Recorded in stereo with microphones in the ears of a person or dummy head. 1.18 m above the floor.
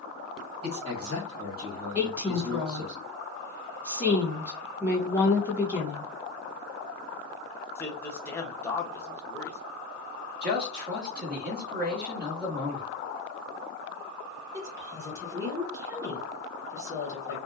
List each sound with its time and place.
0.6 s a man speaking: 80° right, 1.6 m
1.9 s a woman speaking: 10° right (ahead or behind), 1.4 m
7.8 s a man speaking: 10° left (ahead or behind), 0.7 m
10.4 s a man speaking: 50° right (ahead or behind), 1.5 m
14.5 s a woman speaking: 15° right (ahead or behind), 0.9 m